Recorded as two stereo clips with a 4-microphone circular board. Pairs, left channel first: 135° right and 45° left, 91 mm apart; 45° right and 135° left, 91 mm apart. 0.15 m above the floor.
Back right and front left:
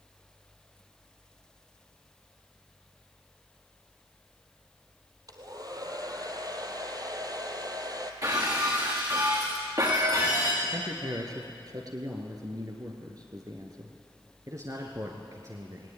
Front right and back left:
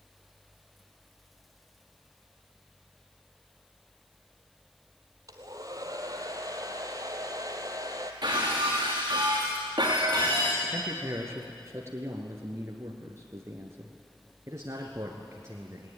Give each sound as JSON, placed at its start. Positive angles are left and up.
{"t": 5.3, "sound": "a hair dryer", "azimuth_deg": 90, "distance_m": 1.9}
{"t": 8.2, "sound": "breaking glass", "azimuth_deg": 95, "distance_m": 6.5}
{"t": 10.6, "sound": "a man speaking", "azimuth_deg": 80, "distance_m": 3.0}
{"t": 14.5, "sound": "a man speaking", "azimuth_deg": 85, "distance_m": 2.0}